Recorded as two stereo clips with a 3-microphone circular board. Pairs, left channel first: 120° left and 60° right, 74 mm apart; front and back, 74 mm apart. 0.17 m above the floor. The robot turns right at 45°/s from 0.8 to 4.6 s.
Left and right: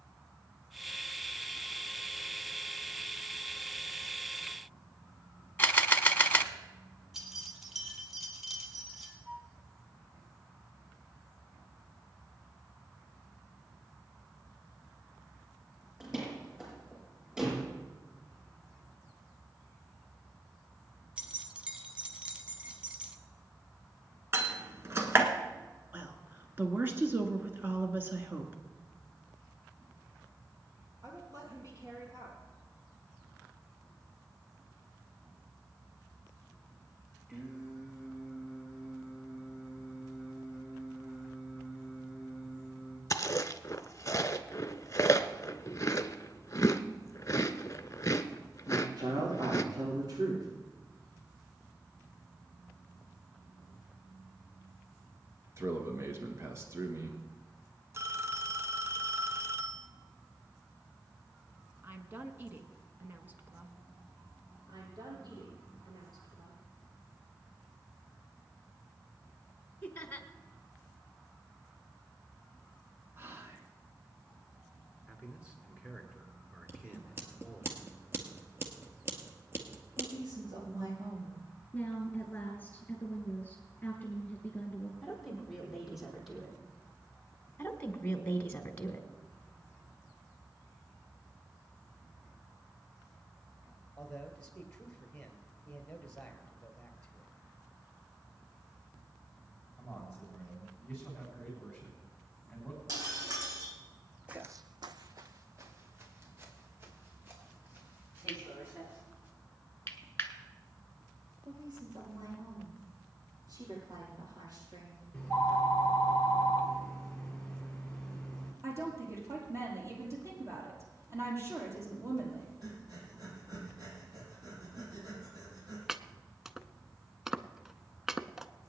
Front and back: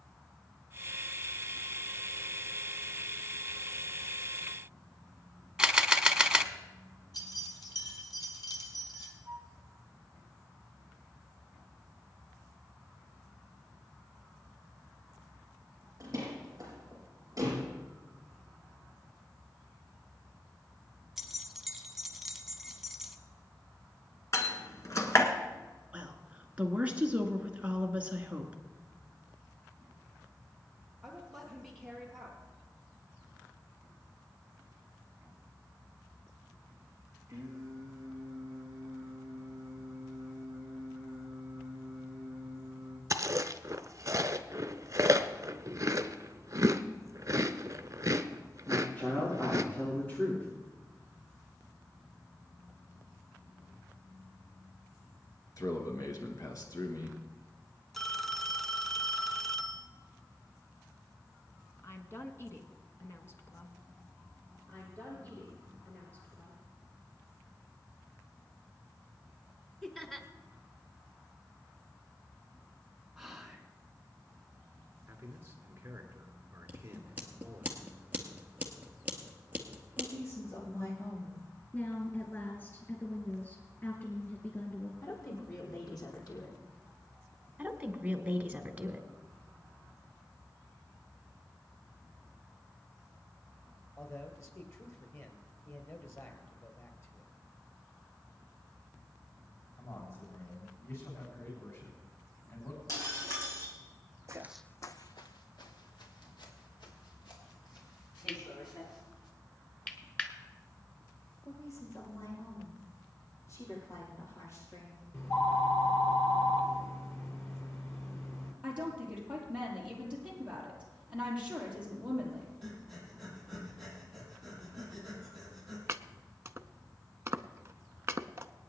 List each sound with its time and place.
5.6 s a camera shutter: 115° left, 0.6 m
7.1 s keys jangling: 25° left, 2.5 m
9.2 s a flute: 130° right, 2.5 m
16.0 s a door slam: 140° right, 6 m
21.2 s keys jangling: 100° right, 0.8 m
24.3 s a door slam: 20° right, 1.6 m
25.9 s a woman speaking: 115° right, 1.7 m
31.0 s a woman speaking: 90° right, 3.5 m
37.3 s singing: 140° right, 8 m
43.1 s chewing: 155° left, 0.7 m
48.7 s a woman speaking: 70° right, 7.5 m
55.6 s a man speaking: 20° right, 2 m
57.9 s a phone ringing: 85° right, 0.9 m
61.8 s a woman speaking: 20° right, 1.3 m
64.7 s a woman speaking: 65° right, 7.5 m
69.8 s laughter: 80° left, 1.2 m
73.2 s whispering: 100° right, 1.9 m
75.1 s a man speaking: 130° right, 2.0 m
76.7 s scissors: 115° right, 1.5 m
80.0 s a woman speaking: 45° right, 6.5 m
81.7 s a woman speaking: 55° left, 3 m
85.0 s a woman speaking: 25° left, 5.5 m
87.6 s a woman speaking: 135° left, 1.0 m
94.0 s a man speaking: 45° left, 3 m
99.8 s a man speaking: 40° left, 7 m
102.9 s breaking glass: 30° right, 5 m
104.3 s footsteps: 135° right, 0.7 m; by 109.3 s straight ahead, 7.5 m
108.3 s cutlery clinking: 65° left, 1.4 m
111.5 s a woman speaking: 45° right, 7.5 m
115.1 s a phone ringing: 40° left, 2.5 m
118.6 s a woman speaking: 105° right, 5 m
122.6 s breathing: 85° right, 5.5 m
125.9 s chopping: 140° right, 0.5 m